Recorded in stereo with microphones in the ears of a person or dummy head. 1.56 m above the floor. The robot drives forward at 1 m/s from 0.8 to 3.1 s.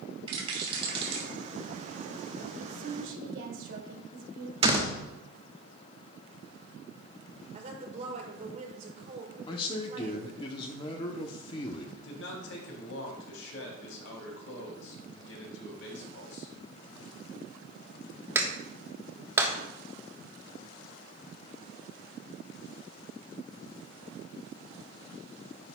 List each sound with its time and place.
0.3 s a rattle: 30° right (ahead or behind), 2.5 m; by 1.3 s 40° right (ahead or behind), 2 m
2.6 s a woman speaking: 85° right, 1.3 m; by 4.5 s 65° right (ahead or behind), 1.4 m
4.6 s a door slam: 30° right (ahead or behind), 1.0 m
7.5 s a woman speaking: 45° right (ahead or behind), 1.7 m
9.5 s a man speaking: 25° left (ahead or behind), 0.7 m
12.0 s a man speaking: 85° left, 3 m
18.4 s a clap: 15° right (ahead or behind), 1.2 m